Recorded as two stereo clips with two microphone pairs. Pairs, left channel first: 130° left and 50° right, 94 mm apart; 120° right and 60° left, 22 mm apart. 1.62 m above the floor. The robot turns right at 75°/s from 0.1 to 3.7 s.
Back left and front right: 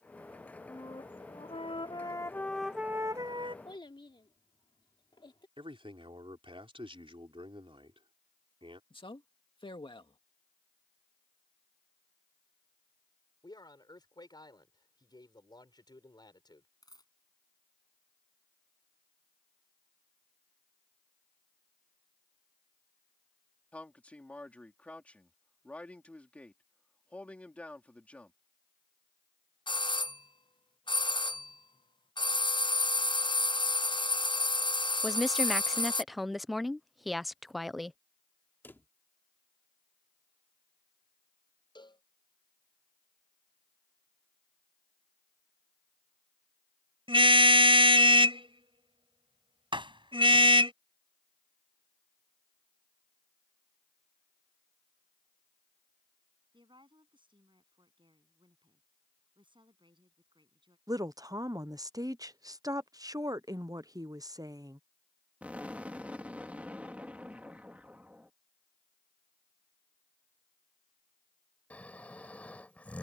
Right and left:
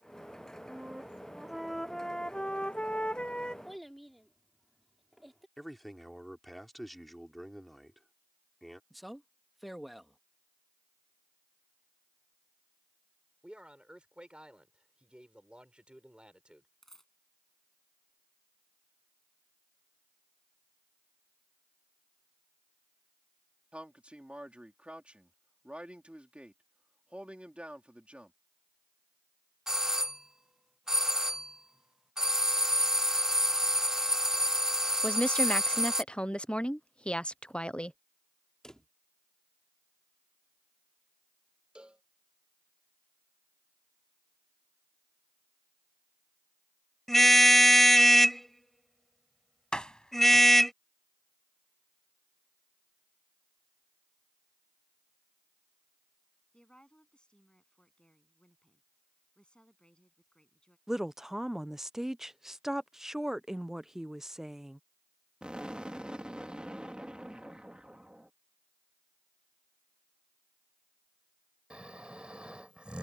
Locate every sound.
0.7 s a flute: 75° left; by 3.5 s 70° right
3.6 s a child speaking: 150° left; by 5.5 s 155° left
5.6 s a man speaking: 35° right
8.9 s a man speaking: 150° left
13.4 s a man speaking: 95° left
16.8 s a dropped coin: 175° left
23.7 s a man speaking: 55° left
29.7 s a doorbell: 120° left
35.0 s a woman speaking: 140° right
38.6 s a drawer: 165° right
41.8 s a cowbell: 95° left
47.1 s a car horn: 40° right
49.7 s a door slam: 75° right
56.5 s a woman speaking: 75° right
60.9 s a woman speaking: 5° right
65.4 s an explosion: 30° left
71.7 s snoring: 60° left